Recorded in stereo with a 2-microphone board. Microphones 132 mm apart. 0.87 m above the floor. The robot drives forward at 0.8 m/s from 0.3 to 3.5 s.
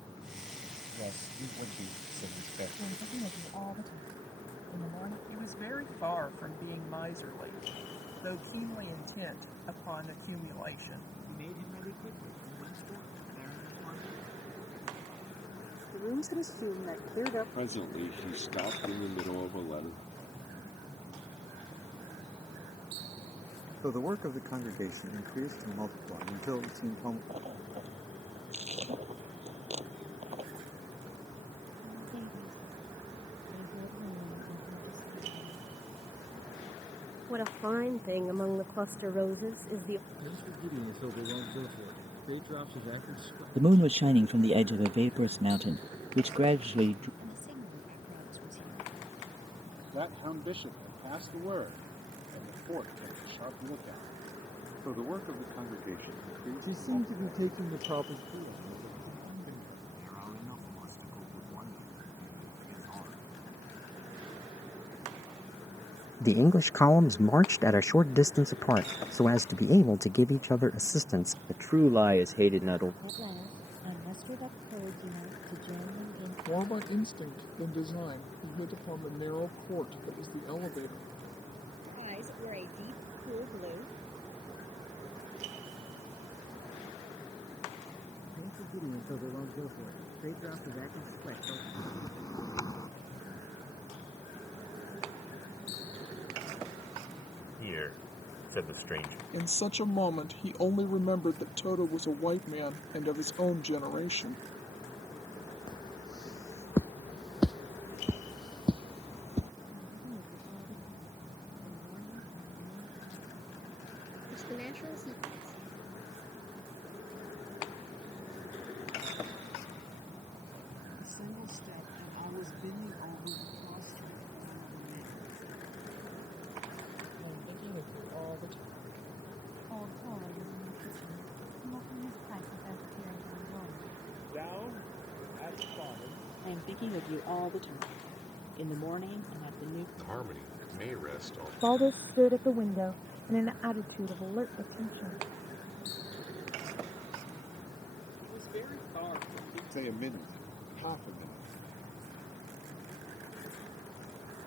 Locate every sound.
0.9 s a man speaking: 70° right (ahead or behind); by 2.7 s 80° right
2.8 s a woman speaking: 35° left (ahead or behind); by 5.2 s 30° left (ahead or behind)
5.3 s a woman speaking: 20° left (ahead or behind)
11.3 s a man speaking: 10° right (ahead or behind)
15.9 s a woman speaking: 25° left (ahead or behind)
17.6 s a man speaking: 55° left (ahead or behind)
23.8 s a man speaking: 25° right (ahead or behind)
27.3 s a splash: 60° right (ahead or behind)
31.8 s a woman speaking: 70° right (ahead or behind)
37.3 s a woman speaking: 15° right (ahead or behind)
40.1 s a man speaking: 40° right (ahead or behind)
43.5 s a man speaking: 50° right (ahead or behind)
47.2 s a woman speaking: 70° right (ahead or behind)
49.8 s a man speaking: 45° right (ahead or behind)
54.9 s a man speaking: 15° right (ahead or behind)
56.6 s a man speaking: 30° right (ahead or behind)
58.3 s a man speaking: 85° right
59.9 s a man speaking: 20° right (ahead or behind)
66.2 s a man speaking: 25° left (ahead or behind)
71.5 s a man speaking: 20° right (ahead or behind)
73.0 s a woman speaking: 35° right (ahead or behind)
76.5 s a woman speaking: 35° left (ahead or behind)
81.9 s a woman speaking: 60° right (ahead or behind)
88.2 s a man speaking: 20° left (ahead or behind)
91.7 s a bell: 25° left (ahead or behind)
97.6 s a man speaking: 20° left (ahead or behind)
99.3 s a woman speaking: 50° left (ahead or behind)
105.7 s footsteps: 35° left (ahead or behind); by 109.5 s 55° right (ahead or behind)
109.7 s a woman speaking: 25° right (ahead or behind)
114.3 s a woman speaking: 5° right (ahead or behind)
121.0 s a woman speaking: 75° right (ahead or behind)
127.2 s a woman speaking: 40° right (ahead or behind)
129.7 s a woman speaking: centre (ahead or behind)
134.3 s a man speaking: 15° right (ahead or behind)
136.4 s a woman speaking: 50° left (ahead or behind)
140.0 s a man speaking: 5° left (ahead or behind)
141.6 s a woman speaking: 15° right (ahead or behind)
148.2 s a woman speaking: 75° left (ahead or behind)
149.7 s a man speaking: 65° left (ahead or behind)